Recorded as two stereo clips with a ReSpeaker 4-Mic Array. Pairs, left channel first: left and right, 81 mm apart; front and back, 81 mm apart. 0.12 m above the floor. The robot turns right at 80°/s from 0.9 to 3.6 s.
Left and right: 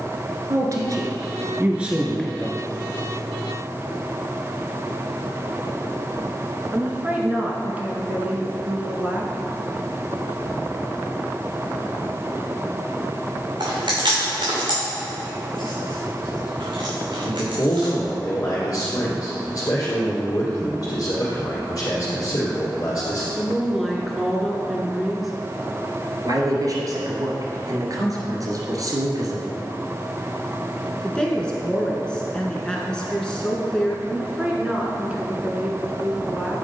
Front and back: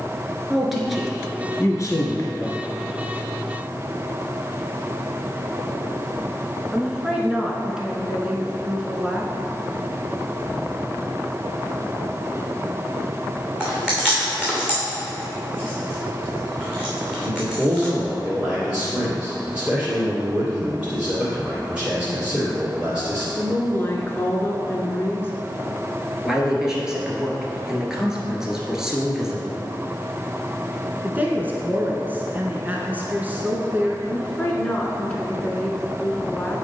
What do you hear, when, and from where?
0.5 s a man speaking: 95° right, 1.4 m; by 2.7 s 50° left, 1.4 m
6.7 s a woman speaking: 115° right, 1.1 m
13.6 s chewing: 100° right, 2.5 m
17.2 s a man speaking: 110° left, 2.5 m
23.4 s a woman speaking: 5° right, 1.2 m
26.2 s a man speaking: 100° right, 1.7 m
31.0 s a woman speaking: 155° left, 1.2 m
34.1 s a woman speaking: 55° right, 1.4 m